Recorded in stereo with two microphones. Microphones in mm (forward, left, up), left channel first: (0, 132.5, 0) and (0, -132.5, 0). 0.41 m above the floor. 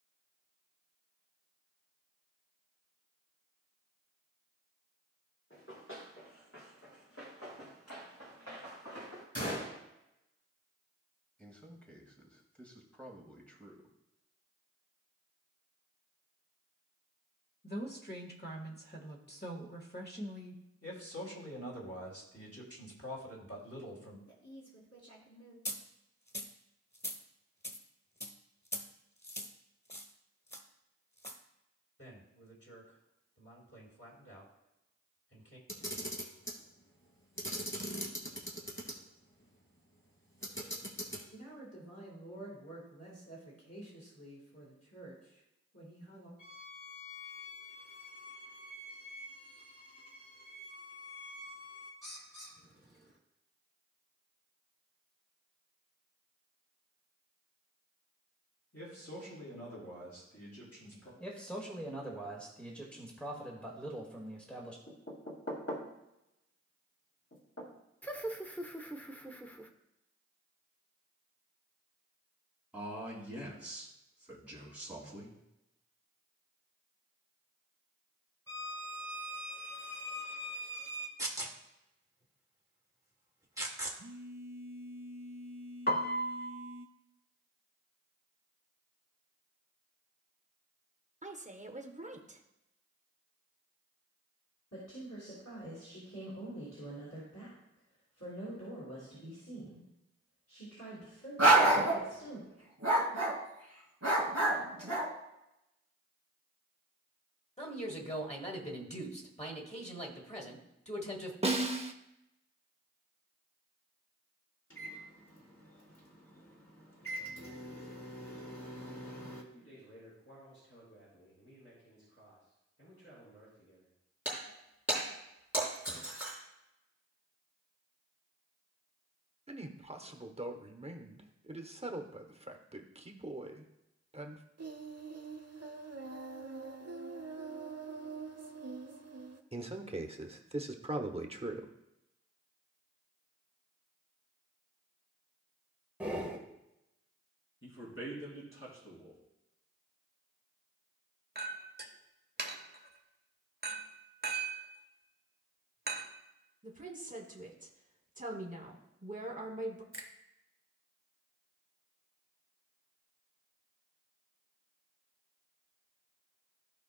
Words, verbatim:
In some cases, this is probably true. Those strange garments had looked so refreshingly. If socially and otherwise, the Egyptians profited but little from the ease with which I could move. Then, with a jerk, the monoplane flattened out and came. Did our divine Lord work less efficaciously for the church when he hung on? If socially and otherwise, the Egyptians pro- If socially and otherwise, the Egyptians profited but little from the established. Ah, uh, yes, said Joe softly. I say it was right. But to her surprise, she came only to another back, for no door was to be seen. She tried further, but still. Some years ago, I might have been induced, by an occasion like the present, to attempt to... telegraphed me to meet him at King's Cross, and we traveled north together. Any possible doubt remained. It is settled by the fact that Keep Away and in some cases, this is probably true. He forbade them to touch the wolf. The prince said to it, "Tell me now, where are my bro-"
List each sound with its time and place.
5.5 s running footsteps: 45° left (ahead or behind), 4 m; by 9.2 s 75° left (ahead or behind), 5 m
9.3 s a gunshot: 65° left (ahead or behind), 3.5 m
11.4 s a man speaking: 5° left (ahead or behind), 1.9 m
17.6 s a woman speaking: 40° left (ahead or behind), 1.3 m
20.8 s a man speaking: 60° left (ahead or behind), 2 m
24.3 s a woman speaking: 75° left (ahead or behind), 3.5 m
25.6 s a dropped coin: 40° left (ahead or behind), 1.1 m
32.0 s a man speaking: 55° left (ahead or behind), 2.5 m
35.7 s a camera shutter: 50° left (ahead or behind), 1.6 m
41.3 s a man speaking: 70° left (ahead or behind), 3.5 m
46.4 s a violin: 40° left (ahead or behind), 1.6 m
52.0 s a bird: 60° right (ahead or behind), 2.5 m
58.7 s a man speaking: 75° left (ahead or behind), 4.5 m
61.2 s a man speaking: 5° left (ahead or behind), 1.6 m
64.9 s knocking: 65° left (ahead or behind), 2 m
68.0 s laughter: 5° left (ahead or behind), 0.8 m
72.7 s a man speaking: 5° right (ahead or behind), 3.5 m
78.5 s a violin: 10° left (ahead or behind), 0.8 m
81.2 s tearing paper: 10° right (ahead or behind), 1.3 m
84.0 s a phone buzzing: 55° right (ahead or behind), 0.7 m
85.9 s a piano: 35° left (ahead or behind), 1.0 m
91.2 s a woman speaking: 30° right (ahead or behind), 0.9 m
94.7 s a woman speaking: 70° left (ahead or behind), 3.5 m
101.4 s a dog barking: 70° right (ahead or behind), 1.8 m
107.6 s a man speaking: 25° left (ahead or behind), 1.5 m
111.4 s a snare drum: 25° right (ahead or behind), 0.6 m
114.7 s a microwave: 55° left (ahead or behind), 1.5 m
119.5 s a man speaking: 60° left (ahead or behind), 4 m
124.2 s breaking glass: 5° right (ahead or behind), 4.5 m
129.5 s a man speaking: 25° right (ahead or behind), 0.8 m
134.6 s singing: 70° right (ahead or behind), 0.7 m
139.5 s a man speaking: 20° right (ahead or behind), 0.8 m
146.0 s breathing: 5° right (ahead or behind), 1.3 m
147.6 s a man speaking: 50° left (ahead or behind), 3.5 m
151.3 s a clink: 35° right (ahead or behind), 1.1 m
156.6 s a woman speaking: 30° right (ahead or behind), 1.3 m
159.9 s a finger snap: 50° right (ahead or behind), 1.4 m